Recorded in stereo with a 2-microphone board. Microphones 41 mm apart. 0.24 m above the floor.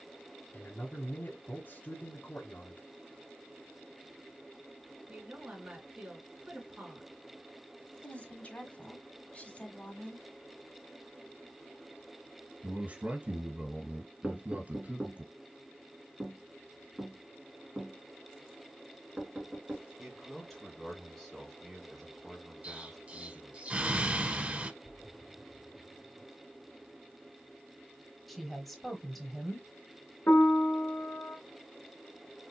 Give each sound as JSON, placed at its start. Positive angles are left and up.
{"t": 0.5, "sound": "a man speaking", "side_deg": 40, "distance_m": 1.8}
{"t": 5.1, "sound": "a woman speaking", "side_deg": -35, "distance_m": 2.5}
{"t": 8.0, "sound": "a woman speaking", "side_deg": 30, "distance_m": 1.4}
{"t": 12.6, "sound": "a man speaking", "side_deg": -35, "distance_m": 2.0}
{"t": 14.2, "sound": "knocking", "side_deg": -15, "distance_m": 2.5}
{"t": 20.0, "sound": "a man speaking", "side_deg": 0, "distance_m": 2.0}
{"t": 22.6, "sound": "an explosion", "side_deg": -30, "distance_m": 0.7}
{"t": 24.8, "sound": "a splash", "side_deg": -40, "distance_m": 3.0}
{"t": 28.3, "sound": "a woman speaking", "side_deg": 0, "distance_m": 1.0}
{"t": 30.3, "sound": "a piano", "side_deg": 60, "distance_m": 1.0}